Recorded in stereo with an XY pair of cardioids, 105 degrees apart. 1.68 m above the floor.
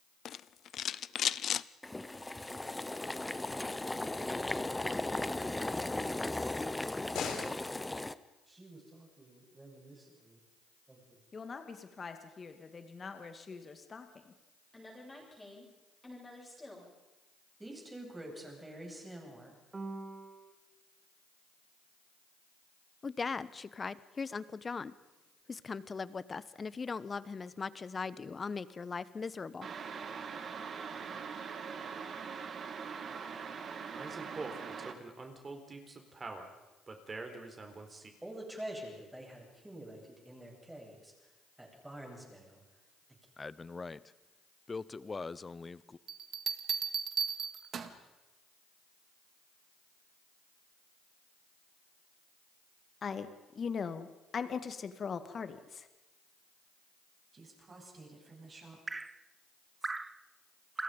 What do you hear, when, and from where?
0.2 s a rattle: 55° left, 0.5 m
1.8 s boiling: 10° left, 0.9 m
7.2 s a door slam: 70° left, 4 m
8.4 s a man speaking: 20° right, 10 m
11.3 s a woman speaking: 30° left, 2 m
14.7 s a woman speaking: 10° left, 8 m
17.6 s a woman speaking: 15° right, 8 m
19.7 s a piano: 25° right, 2 m
23.0 s a woman speaking: 30° left, 1.0 m
29.6 s boiling: 50° right, 2 m
33.9 s a man speaking: 30° right, 4.5 m
38.2 s a man speaking: 10° right, 9 m
43.4 s a man speaking: 20° left, 0.8 m
46.1 s a bell: 55° right, 2 m
53.0 s a woman speaking: 40° left, 2.0 m
57.3 s a woman speaking: 35° right, 9.5 m
58.9 s dripping: 20° right, 0.7 m